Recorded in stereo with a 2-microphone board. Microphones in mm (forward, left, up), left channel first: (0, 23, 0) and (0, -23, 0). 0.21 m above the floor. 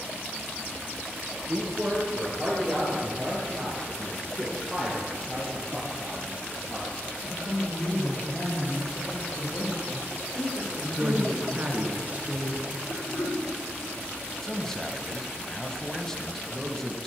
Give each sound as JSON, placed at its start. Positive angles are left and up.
{"t": 1.5, "sound": "a man speaking", "side_deg": -20, "distance_m": 4.5}
{"t": 7.2, "sound": "a woman speaking", "side_deg": 60, "distance_m": 6.5}
{"t": 10.9, "sound": "a woman speaking", "side_deg": -30, "distance_m": 2.5}
{"t": 12.9, "sound": "throat clearing", "side_deg": 80, "distance_m": 7.0}
{"t": 14.4, "sound": "a man speaking", "side_deg": 10, "distance_m": 1.1}